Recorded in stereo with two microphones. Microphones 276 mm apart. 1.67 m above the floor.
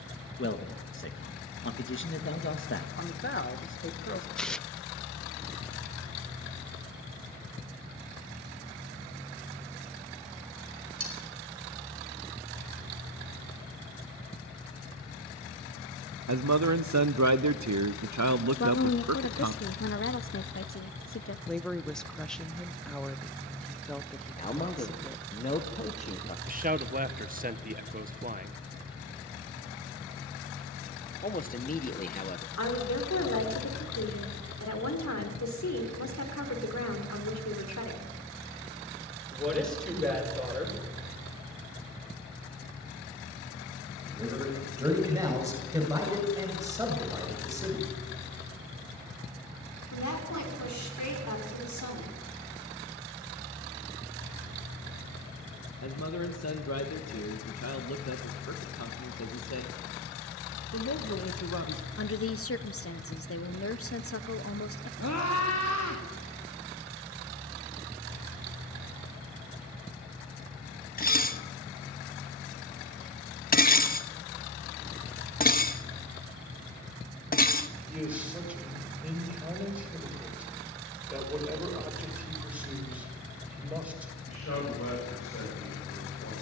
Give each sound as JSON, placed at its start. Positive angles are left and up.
{"t": 0.4, "sound": "a man speaking", "side_deg": 45, "distance_m": 1.7}
{"t": 3.0, "sound": "a man speaking", "side_deg": 45, "distance_m": 1.8}
{"t": 4.4, "sound": "tearing paper", "side_deg": 5, "distance_m": 0.5}
{"t": 11.0, "sound": "cutlery clinking", "side_deg": 65, "distance_m": 5.0}
{"t": 16.3, "sound": "a man speaking", "side_deg": -80, "distance_m": 0.6}
{"t": 18.5, "sound": "a woman speaking", "side_deg": 50, "distance_m": 0.9}
{"t": 21.5, "sound": "a woman speaking", "side_deg": 0, "distance_m": 0.6}
{"t": 24.4, "sound": "a man speaking", "side_deg": 25, "distance_m": 1.5}
{"t": 26.5, "sound": "a man speaking", "side_deg": -30, "distance_m": 0.9}
{"t": 31.2, "sound": "a man speaking", "side_deg": 30, "distance_m": 1.2}
{"t": 32.6, "sound": "a woman speaking", "side_deg": 70, "distance_m": 4.5}
{"t": 39.3, "sound": "a woman speaking", "side_deg": 0, "distance_m": 7.0}
{"t": 44.1, "sound": "a man speaking", "side_deg": -10, "distance_m": 8.5}
{"t": 49.9, "sound": "a woman speaking", "side_deg": 90, "distance_m": 6.5}
{"t": 55.8, "sound": "a man speaking", "side_deg": 65, "distance_m": 1.4}
{"t": 62.0, "sound": "a woman speaking", "side_deg": 55, "distance_m": 1.0}
{"t": 65.0, "sound": "a scream", "side_deg": 75, "distance_m": 3.0}
{"t": 71.0, "sound": "dishes clattering", "side_deg": 30, "distance_m": 1.1}
{"t": 77.9, "sound": "a man speaking", "side_deg": -5, "distance_m": 6.0}
{"t": 84.3, "sound": "a man speaking", "side_deg": 60, "distance_m": 8.0}